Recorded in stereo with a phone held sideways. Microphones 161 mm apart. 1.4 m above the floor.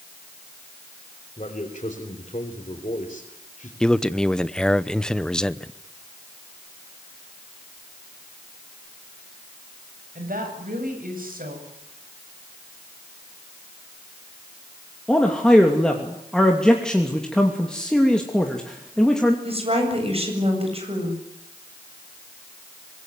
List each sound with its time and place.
1.4 s a man speaking: 40° left (ahead or behind), 4 m
3.8 s a man speaking: 5° left (ahead or behind), 0.9 m
10.2 s a woman speaking: 60° right (ahead or behind), 7.5 m
15.1 s a man speaking: 5° left (ahead or behind), 2.5 m
19.4 s a woman speaking: 35° right (ahead or behind), 8 m